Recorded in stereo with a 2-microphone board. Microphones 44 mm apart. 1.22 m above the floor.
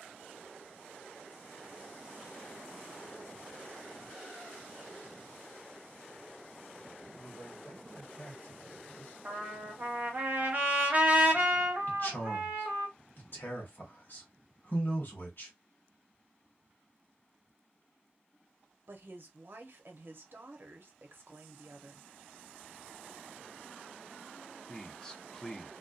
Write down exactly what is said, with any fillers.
It charms, it terrifies. Who knows which? But his wife and his daughters, exclaimed the other. Please, please,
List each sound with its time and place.
7.2 s a man speaking: 40° left (ahead or behind), 1.4 m
9.2 s a trumpet: 40° right (ahead or behind), 0.8 m
11.9 s a man speaking: 60° left (ahead or behind), 1.4 m
18.9 s a woman speaking: 55° right (ahead or behind), 0.6 m
24.7 s a man speaking: 15° left (ahead or behind), 0.7 m